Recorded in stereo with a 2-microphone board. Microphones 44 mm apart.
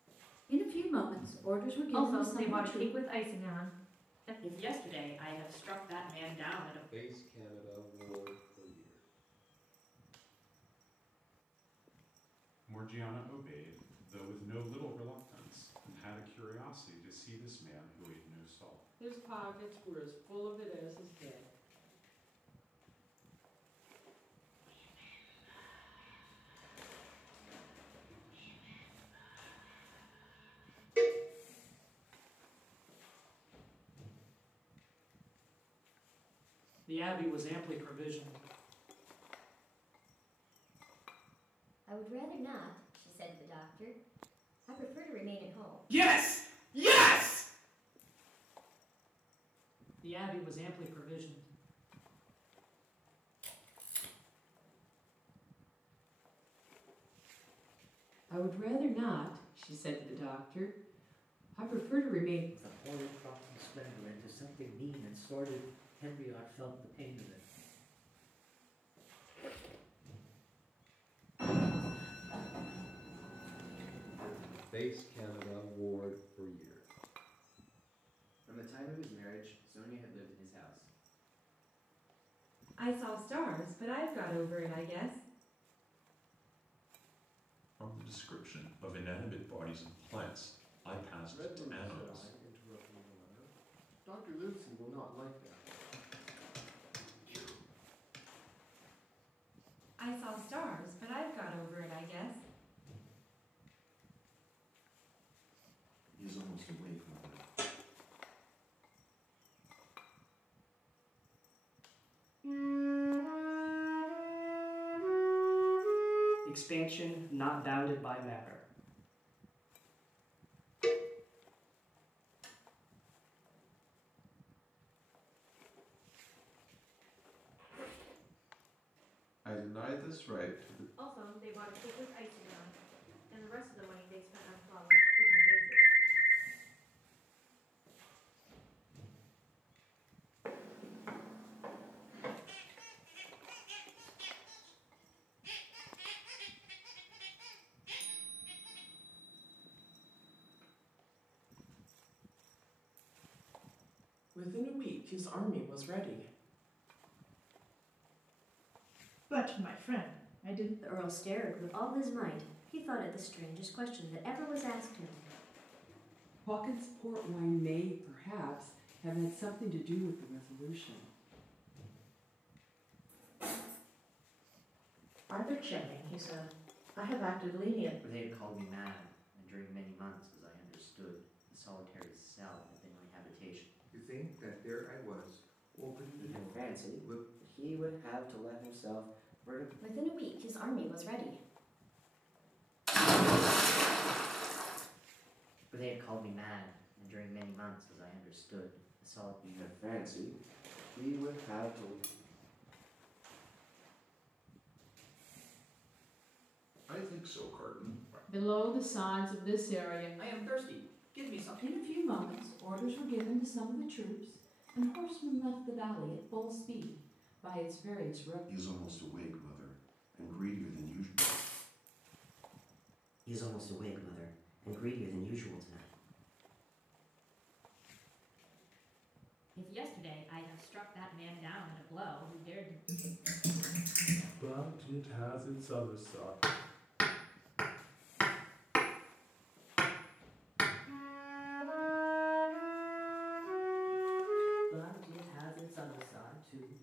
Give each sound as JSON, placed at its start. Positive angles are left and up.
{"t": 0.5, "sound": "a woman speaking", "side_deg": 30, "distance_m": 1.5}
{"t": 1.9, "sound": "a woman speaking", "side_deg": -10, "distance_m": 1.4}
{"t": 4.4, "sound": "a woman speaking", "side_deg": -10, "distance_m": 2.0}
{"t": 6.9, "sound": "a man speaking", "side_deg": -5, "distance_m": 1.9}
{"t": 12.7, "sound": "a man speaking", "side_deg": -25, "distance_m": 2.0}
{"t": 19.0, "sound": "a woman speaking", "side_deg": -30, "distance_m": 1.9}
{"t": 24.3, "sound": "whispering", "side_deg": -20, "distance_m": 2.0}
{"t": 31.0, "sound": "a cowbell", "side_deg": -45, "distance_m": 1.8}
{"t": 36.9, "sound": "a man speaking", "side_deg": -25, "distance_m": 1.1}
{"t": 41.9, "sound": "a woman speaking", "side_deg": -55, "distance_m": 1.7}
{"t": 45.9, "sound": "a shout", "side_deg": -35, "distance_m": 1.8}
{"t": 50.0, "sound": "a man speaking", "side_deg": 20, "distance_m": 1.7}
{"t": 53.4, "sound": "a camera shutter", "side_deg": 30, "distance_m": 1.0}
{"t": 58.3, "sound": "a woman speaking", "side_deg": -5, "distance_m": 1.7}
{"t": 62.5, "sound": "a man speaking", "side_deg": -40, "distance_m": 2.5}
{"t": 69.3, "sound": "a squeak", "side_deg": 25, "distance_m": 0.9}
{"t": 71.4, "sound": "a sliding door", "side_deg": -60, "distance_m": 2.5}
{"t": 74.7, "sound": "a man speaking", "side_deg": 35, "distance_m": 1.3}
{"t": 78.5, "sound": "a man speaking", "side_deg": -40, "distance_m": 1.7}
{"t": 82.8, "sound": "a woman speaking", "side_deg": -45, "distance_m": 1.7}
{"t": 87.8, "sound": "a man speaking", "side_deg": 5, "distance_m": 1.5}
{"t": 91.3, "sound": "a man speaking", "side_deg": -30, "distance_m": 1.7}
{"t": 95.9, "sound": "typing on a keyboard", "side_deg": 10, "distance_m": 0.7}
{"t": 97.3, "sound": "whispering", "side_deg": -55, "distance_m": 2.5}
{"t": 100.0, "sound": "a woman speaking", "side_deg": -35, "distance_m": 1.7}
{"t": 106.2, "sound": "a man speaking", "side_deg": -30, "distance_m": 1.5}
{"t": 107.6, "sound": "tearing paper", "side_deg": -70, "distance_m": 1.5}
{"t": 112.4, "sound": "a flute", "side_deg": -65, "distance_m": 1.6}
{"t": 116.5, "sound": "a man speaking", "side_deg": 30, "distance_m": 1.2}
{"t": 120.8, "sound": "a cowbell", "side_deg": 20, "distance_m": 0.5}
{"t": 122.4, "sound": "tapping", "side_deg": -15, "distance_m": 1.8}
{"t": 127.6, "sound": "a squeak", "side_deg": -65, "distance_m": 2.0}
{"t": 129.4, "sound": "a man speaking", "side_deg": 15, "distance_m": 1.3}
{"t": 131.0, "sound": "a woman speaking", "side_deg": -50, "distance_m": 2.5}
{"t": 134.9, "sound": "an alarm", "side_deg": -20, "distance_m": 0.8}
{"t": 140.4, "sound": "footsteps", "side_deg": -60, "distance_m": 1.0}
{"t": 142.5, "sound": "a squeak", "side_deg": -85, "distance_m": 2.5}
{"t": 148.0, "sound": "a chime", "side_deg": -30, "distance_m": 0.9}
{"t": 154.3, "sound": "a woman speaking", "side_deg": -30, "distance_m": 1.6}
{"t": 159.3, "sound": "a woman speaking", "side_deg": -35, "distance_m": 2.0}
{"t": 160.8, "sound": "a woman speaking", "side_deg": 10, "distance_m": 1.1}
{"t": 166.5, "sound": "a woman speaking", "side_deg": 0, "distance_m": 1.6}
{"t": 173.1, "sound": "cutlery clinking", "side_deg": -45, "distance_m": 2.0}
{"t": 175.3, "sound": "a woman speaking", "side_deg": -40, "distance_m": 2.0}
{"t": 178.0, "sound": "a man speaking", "side_deg": -25, "distance_m": 1.3}
{"t": 183.9, "sound": "a man speaking", "side_deg": -25, "distance_m": 1.5}
{"t": 186.2, "sound": "a man speaking", "side_deg": -50, "distance_m": 1.9}
{"t": 189.8, "sound": "a woman speaking", "side_deg": -25, "distance_m": 1.3}
{"t": 192.9, "sound": "a splash", "side_deg": 5, "distance_m": 0.7}
{"t": 195.7, "sound": "a man speaking", "side_deg": -25, "distance_m": 1.6}
{"t": 199.4, "sound": "a man speaking", "side_deg": -30, "distance_m": 1.8}
{"t": 202.0, "sound": "cutlery clinking", "side_deg": 35, "distance_m": 0.9}
{"t": 206.9, "sound": "a man speaking", "side_deg": -20, "distance_m": 1.3}
{"t": 208.3, "sound": "a woman speaking", "side_deg": 20, "distance_m": 1.2}
{"t": 210.2, "sound": "a man speaking", "side_deg": -40, "distance_m": 2.5}
{"t": 211.6, "sound": "a woman speaking", "side_deg": -45, "distance_m": 1.8}
{"t": 218.5, "sound": "a man speaking", "side_deg": -25, "distance_m": 1.3}
{"t": 221.2, "sound": "dishes clattering", "side_deg": 30, "distance_m": 1.1}
{"t": 223.3, "sound": "a man speaking", "side_deg": 10, "distance_m": 1.1}
{"t": 229.6, "sound": "a woman speaking", "side_deg": -5, "distance_m": 2.0}
{"t": 232.9, "sound": "typing on a keyboard", "side_deg": -40, "distance_m": 1.3}
{"t": 234.4, "sound": "a man speaking", "side_deg": -5, "distance_m": 2.0}
{"t": 236.4, "sound": "hammering", "side_deg": 25, "distance_m": 1.3}
{"t": 240.9, "sound": "a flute", "side_deg": -40, "distance_m": 1.9}
{"t": 244.7, "sound": "a man speaking", "side_deg": -25, "distance_m": 1.6}